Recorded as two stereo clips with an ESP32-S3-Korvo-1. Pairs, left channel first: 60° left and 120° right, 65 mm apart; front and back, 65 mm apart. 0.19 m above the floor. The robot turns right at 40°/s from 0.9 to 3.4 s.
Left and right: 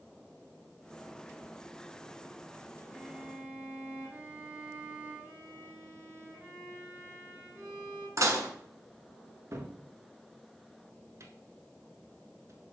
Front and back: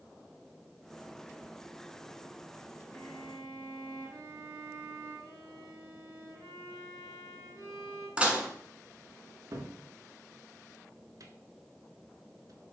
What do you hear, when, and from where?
2.9 s a violin: 160° left, 2.5 m; by 8.1 s straight behind, 2.5 m
8.2 s dishes clattering: 115° right, 1.3 m
9.5 s a cupboard door: 160° right, 0.8 m